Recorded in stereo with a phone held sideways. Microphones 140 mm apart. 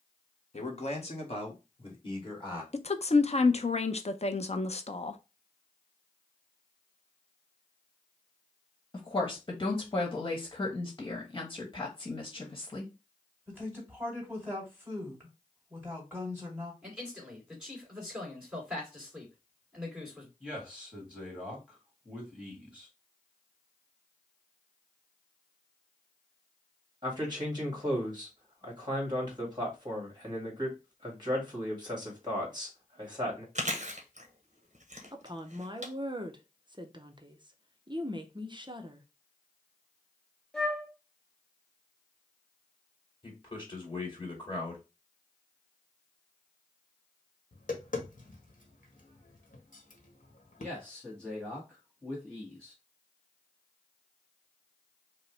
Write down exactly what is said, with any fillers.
They were glancing about with eager eyes. It took some time to arrange the things on the stall. Of course, but don't spoil the lace curtains, dear, answered Patsy mischievously. But they departed without food, without guns or not. And instantly the chief of the scullions fell fast asleep, and the goose was... Yes, said Zadok, with ease. After changing clothes, I climbed onto the platform, and in the grip of dreadfully obsessive thoughts, I sat in... Upon my word, said Dantes, you make me shudder. He pushed his way through the crowd. Yes, said Zadok, with ease.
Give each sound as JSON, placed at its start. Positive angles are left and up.
{"t": 0.5, "sound": "a man speaking", "side_deg": 50, "distance_m": 1.1}
{"t": 2.7, "sound": "a woman speaking", "side_deg": 50, "distance_m": 0.5}
{"t": 8.9, "sound": "a woman speaking", "side_deg": 25, "distance_m": 1.2}
{"t": 13.5, "sound": "a woman speaking", "side_deg": -20, "distance_m": 2.5}
{"t": 16.8, "sound": "a man speaking", "side_deg": -10, "distance_m": 2.5}
{"t": 20.4, "sound": "a man speaking", "side_deg": -5, "distance_m": 2.0}
{"t": 27.0, "sound": "a man speaking", "side_deg": -30, "distance_m": 2.0}
{"t": 33.5, "sound": "chewing", "side_deg": -55, "distance_m": 0.7}
{"t": 35.1, "sound": "a woman speaking", "side_deg": -35, "distance_m": 0.6}
{"t": 40.5, "sound": "a flute", "side_deg": 5, "distance_m": 1.0}
{"t": 43.2, "sound": "a man speaking", "side_deg": 35, "distance_m": 2.0}
{"t": 47.5, "sound": "tapping", "side_deg": 70, "distance_m": 1.2}
{"t": 50.6, "sound": "a man speaking", "side_deg": 5, "distance_m": 1.6}